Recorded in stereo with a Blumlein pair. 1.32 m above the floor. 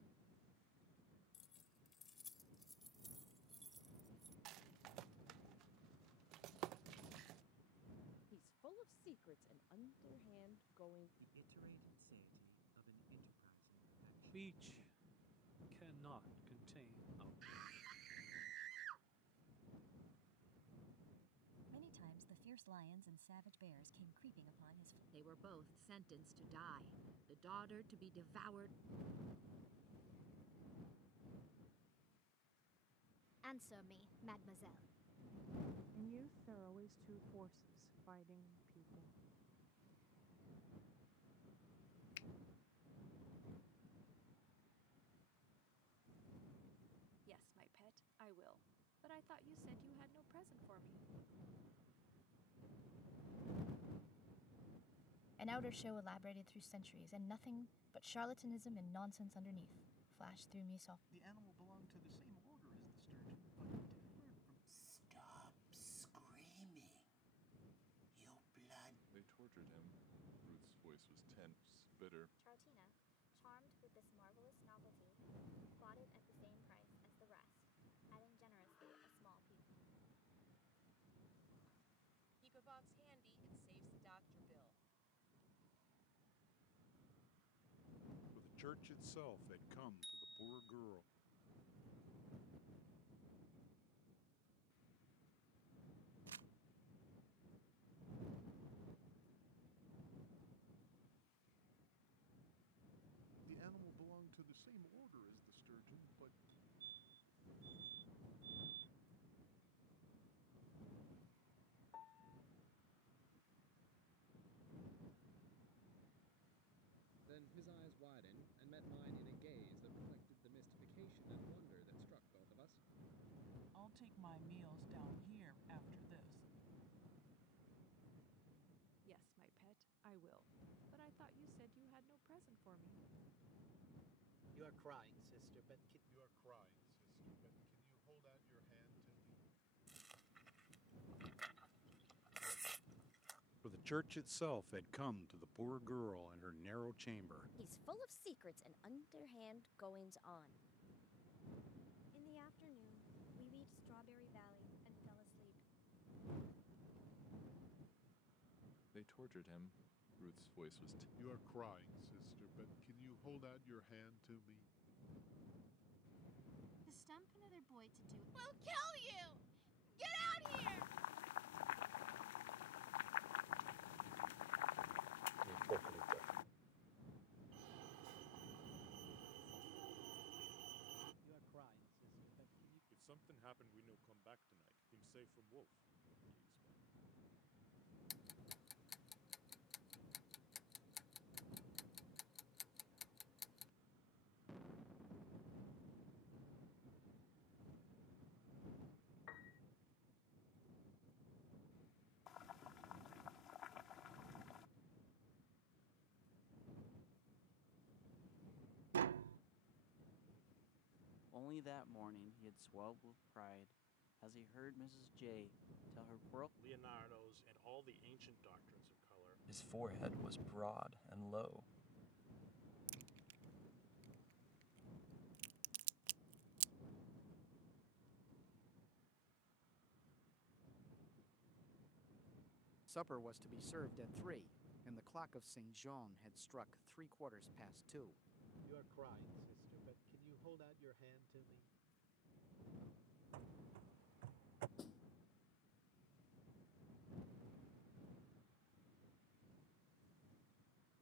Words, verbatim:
He's full of secrets and underhand going. The iterated satiety of an enterprising action. Beach cannot contain. Oh. Many times the fierce lions and savage bears came creeping upon his. They were both sentenced to die. The daughter to be devoured. Answer me, mademoiselle. In youth, there are always two forces fighting people. Yes, my pet, I will. But I thought you said you had no present for me. An outer show elaborated through centuries, and nothing but charlatanism and nonsense underneath flashed through me soft. The animal belonged to the same order as the sturgeon, but differed from... Stop screaming. Your blood... They tortured him. Ruth's voice was tense, bitter. Troutina, charmed with this marvelous novelty, bought it at the same price as the rest, adding generously a small piece. Keep a box handy, it saves the doctor bill. For the church itself had come to the poor girl. The animal belonged to the same order as the sturgeon, but... Then his eyes widened and met mine in a gaze that reflected the mystification and wonder that struck both of us. I'll take my meals down here after this. Yes, my pet, I will. But I thought you said you had no present for me. You are crying, sister, but can... You are crying, sister, but can you hold out your hand to me? For the church itself had come to the poor girl in her narrow chamber. He's full of secrets and underhand goings-on. In the afternoon, we reached Strawberry Valley and fell asleep. They tortured him. Ruth's voice was... T- you are crying, sister, but can you hold out your hand to me? The stump another boy to do... We'll kill you! Get out here! You are crying, sister, but can you... If something happened, we know come back tonight. Him safe from Wolf. Only that morning he had swelled with pride as he heard Missus J tell her world Leonardo's and all the ancient doctrines of color. His forehead was broad and low. Supper was to be served at three, and the clock of Saint Jean had struck three quarters past two. You are crying, sister, but can you hold out your hand to me?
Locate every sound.
1.3 s keys jangling: 35° left; by 4.3 s 15° right
4.5 s a rattle: 35° right
8.3 s a woman speaking: 40° left
11.2 s a man speaking: 70° right
14.3 s a man speaking: 10° right
17.4 s a scream: 30° right
21.7 s a woman speaking: 60° right
25.1 s a woman speaking: 25° right
33.4 s a woman speaking: 5° left
35.9 s a woman speaking: 20° right
42.2 s a finger snap: 55° left
47.3 s a woman speaking: 40° right
55.4 s a woman speaking: 15° left
61.1 s a man speaking: straight ahead
64.7 s whispering: 10° right
69.1 s a man speaking: 40° right
72.4 s a woman speaking: 35° left
78.6 s dishes clattering: 20° left
82.4 s a woman speaking: 15° right
88.3 s a man speaking: 50° left
90.0 s a bicycle bell: straight ahead
96.3 s crumpling: 70° right
103.5 s a man speaking: 65° right
106.5 s a fire alarm: 60° right
111.9 s a piano: 30° left
117.3 s a man speaking: 50° right
123.7 s a woman speaking: 30° right
129.1 s a woman speaking: 35° right
134.5 s a man speaking: 20° right
136.1 s a man speaking: 15° right
139.9 s chewing: 10° right
143.6 s a man speaking: straight ahead
147.6 s a woman speaking: 15° left
152.1 s a woman speaking: 40° left
158.9 s a man speaking: 10° left
161.2 s a man speaking: 20° left
166.9 s a woman speaking: 20° right
168.3 s a shout: 15° right
170.4 s boiling: 55° left
175.4 s a man speaking: 20° right
177.5 s a fire alarm: 45° right
181.2 s a man speaking: 50° right
182.9 s a man speaking: 30° right
188.1 s ticking: 20° left
194.5 s an explosion: straight ahead
199.3 s a piano: 40° left
202.3 s boiling: 30° left
208.9 s tapping: 65° right
211.3 s a man speaking: 35° left
216.6 s a man speaking: 45° right
219.5 s a man speaking: 5° left
222.9 s a crack: 50° right
232.9 s a man speaking: straight ahead
238.7 s a man speaking: 55° right
243.3 s running footsteps: 50° right
244.8 s a snare drum: 20° left